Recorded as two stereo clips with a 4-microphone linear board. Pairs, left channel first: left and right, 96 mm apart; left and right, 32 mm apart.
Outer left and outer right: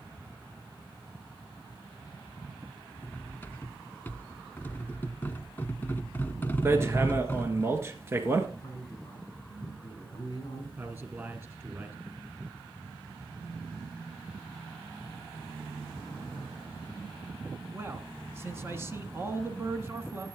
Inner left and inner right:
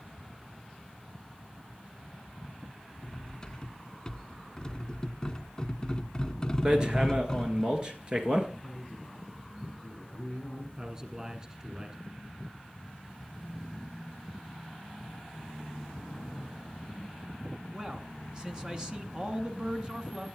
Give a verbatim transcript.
Let's hammer on mulch. Take one. I was obliged to write. Well, since I see all the birds are fluffed,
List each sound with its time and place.
3.0 s cutlery clinking: 20° left (ahead or behind), 0.7 m
6.7 s hammering: 25° right (ahead or behind), 1.7 m
8.6 s a man speaking: 40° left (ahead or behind), 8.5 m
10.8 s a man speaking: 25° right (ahead or behind), 2.5 m
17.7 s a man speaking: 25° right (ahead or behind), 1.6 m